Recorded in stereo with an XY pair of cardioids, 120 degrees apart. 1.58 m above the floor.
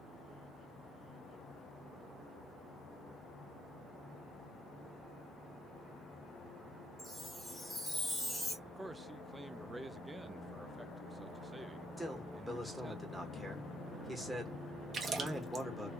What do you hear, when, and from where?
7.0 s a chime: 10° left, 2.5 m
8.7 s a man speaking: 20° right, 0.5 m
12.0 s a man speaking: 5° right, 1.8 m
14.9 s a splash: 35° right, 1.0 m